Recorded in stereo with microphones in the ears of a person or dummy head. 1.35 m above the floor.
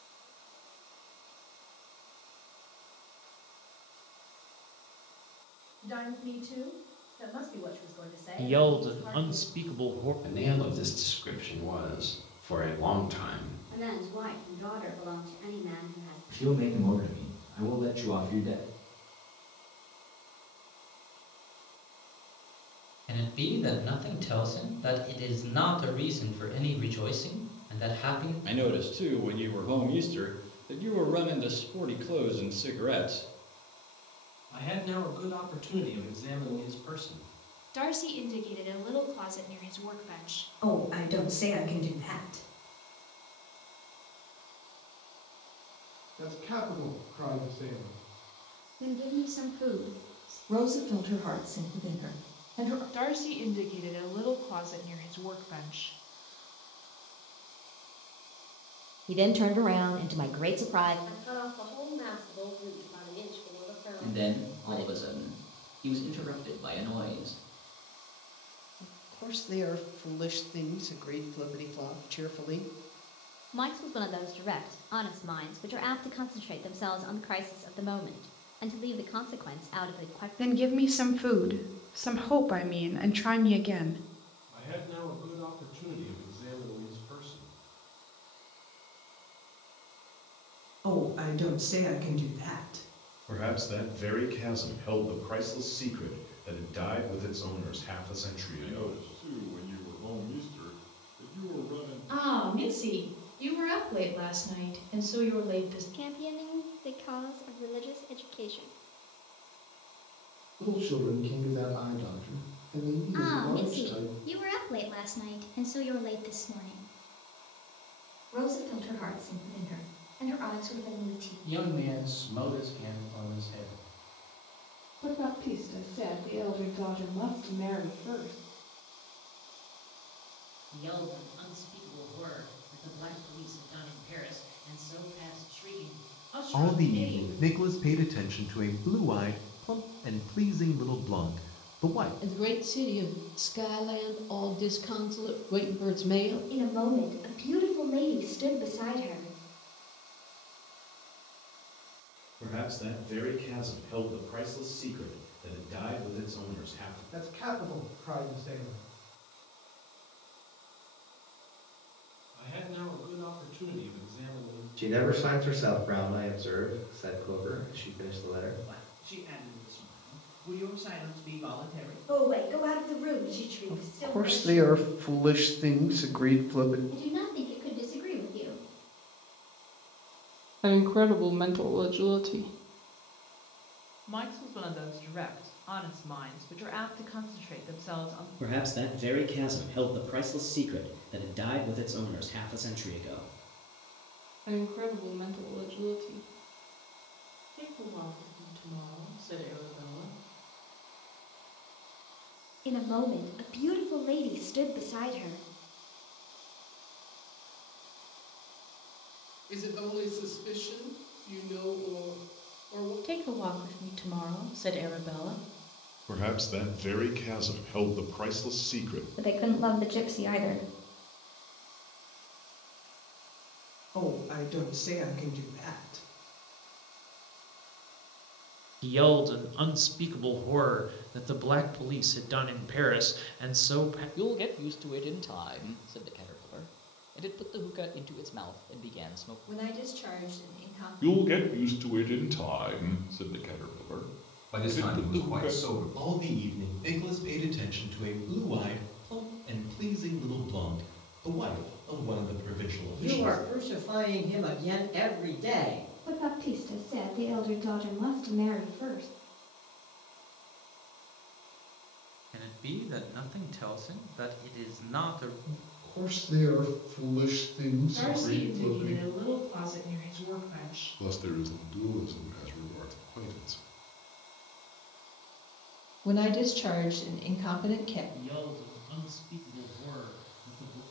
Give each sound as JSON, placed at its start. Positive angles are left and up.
{"t": 5.8, "sound": "a woman speaking", "side_deg": 10, "distance_m": 2.5}
{"t": 8.4, "sound": "a man speaking", "side_deg": -45, "distance_m": 0.5}
{"t": 10.2, "sound": "a man speaking", "side_deg": 75, "distance_m": 1.6}
{"t": 13.7, "sound": "a woman speaking", "side_deg": -70, "distance_m": 2.5}
{"t": 16.3, "sound": "a man speaking", "side_deg": -20, "distance_m": 3.0}
{"t": 23.1, "sound": "a man speaking", "side_deg": 60, "distance_m": 2.5}
{"t": 28.4, "sound": "a man speaking", "side_deg": -40, "distance_m": 1.0}
{"t": 34.5, "sound": "a man speaking", "side_deg": 50, "distance_m": 2.5}
{"t": 37.7, "sound": "a woman speaking", "side_deg": 75, "distance_m": 1.2}
{"t": 40.6, "sound": "a woman speaking", "side_deg": 60, "distance_m": 3.0}
{"t": 46.2, "sound": "a man speaking", "side_deg": -80, "distance_m": 1.9}
{"t": 48.8, "sound": "a woman speaking", "side_deg": -70, "distance_m": 0.7}
{"t": 50.5, "sound": "a woman speaking", "side_deg": -25, "distance_m": 1.3}
{"t": 52.9, "sound": "a woman speaking", "side_deg": 30, "distance_m": 0.8}
{"t": 59.1, "sound": "a woman speaking", "side_deg": -35, "distance_m": 0.6}
{"t": 61.1, "sound": "a woman speaking", "side_deg": 30, "distance_m": 2.5}
{"t": 64.0, "sound": "a man speaking", "side_deg": -85, "distance_m": 2.0}
{"t": 68.8, "sound": "a man speaking", "side_deg": 55, "distance_m": 0.9}
{"t": 73.5, "sound": "a woman speaking", "side_deg": 25, "distance_m": 0.6}
{"t": 80.4, "sound": "a woman speaking", "side_deg": -5, "distance_m": 0.6}
{"t": 84.5, "sound": "a man speaking", "side_deg": -30, "distance_m": 3.0}
{"t": 90.8, "sound": "a woman speaking", "side_deg": -70, "distance_m": 1.3}
{"t": 93.3, "sound": "a man speaking", "side_deg": 0, "distance_m": 3.0}
{"t": 98.6, "sound": "a man speaking", "side_deg": -70, "distance_m": 2.0}
{"t": 102.1, "sound": "a woman speaking", "side_deg": -45, "distance_m": 2.5}
{"t": 105.9, "sound": "a woman speaking", "side_deg": 35, "distance_m": 0.7}
{"t": 110.6, "sound": "a man speaking", "side_deg": -40, "distance_m": 2.5}
{"t": 113.1, "sound": "a woman speaking", "side_deg": 60, "distance_m": 0.8}
{"t": 118.3, "sound": "a woman speaking", "side_deg": 0, "distance_m": 3.0}
{"t": 121.4, "sound": "a man speaking", "side_deg": 20, "distance_m": 3.5}
{"t": 125.0, "sound": "a woman speaking", "side_deg": 25, "distance_m": 3.5}
{"t": 130.7, "sound": "a man speaking", "side_deg": -45, "distance_m": 3.5}
{"t": 136.5, "sound": "a man speaking", "side_deg": 70, "distance_m": 0.5}
{"t": 142.2, "sound": "a woman speaking", "side_deg": 20, "distance_m": 1.0}
{"t": 146.5, "sound": "a woman speaking", "side_deg": 20, "distance_m": 2.0}
{"t": 152.4, "sound": "a man speaking", "side_deg": -15, "distance_m": 2.0}
{"t": 157.1, "sound": "a man speaking", "side_deg": -15, "distance_m": 3.0}
{"t": 162.3, "sound": "a man speaking", "side_deg": -35, "distance_m": 3.0}
{"t": 164.8, "sound": "a man speaking", "side_deg": -65, "distance_m": 2.5}
{"t": 168.7, "sound": "a man speaking", "side_deg": -10, "distance_m": 1.6}
{"t": 172.1, "sound": "a woman speaking", "side_deg": 25, "distance_m": 3.5}
{"t": 173.7, "sound": "a man speaking", "side_deg": -10, "distance_m": 0.8}
{"t": 176.9, "sound": "a woman speaking", "side_deg": 40, "distance_m": 1.3}
{"t": 180.6, "sound": "a woman speaking", "side_deg": -20, "distance_m": 0.5}
{"t": 184.1, "sound": "a woman speaking", "side_deg": 10, "distance_m": 1.1}
{"t": 188.4, "sound": "a man speaking", "side_deg": -35, "distance_m": 0.8}
{"t": 194.5, "sound": "a woman speaking", "side_deg": -40, "distance_m": 1.1}
{"t": 197.6, "sound": "a woman speaking", "side_deg": -80, "distance_m": 2.5}
{"t": 202.7, "sound": "a woman speaking", "side_deg": 70, "distance_m": 1.0}
{"t": 209.5, "sound": "a woman speaking", "side_deg": 50, "distance_m": 2.0}
{"t": 213.0, "sound": "a woman speaking", "side_deg": 0, "distance_m": 1.1}
{"t": 216.1, "sound": "a man speaking", "side_deg": 0, "distance_m": 1.0}
{"t": 219.2, "sound": "a woman speaking", "side_deg": 25, "distance_m": 1.0}
{"t": 223.9, "sound": "a woman speaking", "side_deg": 50, "distance_m": 1.5}
{"t": 228.8, "sound": "a man speaking", "side_deg": -70, "distance_m": 0.6}
{"t": 234.2, "sound": "a man speaking", "side_deg": 20, "distance_m": 0.6}
{"t": 239.5, "sound": "a woman speaking", "side_deg": 75, "distance_m": 1.6}
{"t": 241.0, "sound": "a man speaking", "side_deg": 15, "distance_m": 1.1}
{"t": 244.5, "sound": "a man speaking", "side_deg": 0, "distance_m": 3.5}
{"t": 245.9, "sound": "a man speaking", "side_deg": -30, "distance_m": 2.0}
{"t": 252.9, "sound": "a man speaking", "side_deg": -80, "distance_m": 3.0}
{"t": 256.1, "sound": "a woman speaking", "side_deg": -25, "distance_m": 3.0}
{"t": 262.3, "sound": "a man speaking", "side_deg": -70, "distance_m": 0.7}
{"t": 265.4, "sound": "a man speaking", "side_deg": -70, "distance_m": 3.5}
{"t": 267.9, "sound": "a woman speaking", "side_deg": -55, "distance_m": 3.5}
{"t": 271.0, "sound": "a man speaking", "side_deg": 65, "distance_m": 1.1}
{"t": 276.1, "sound": "a woman speaking", "side_deg": 25, "distance_m": 1.2}
{"t": 278.1, "sound": "a man speaking", "side_deg": -60, "distance_m": 3.5}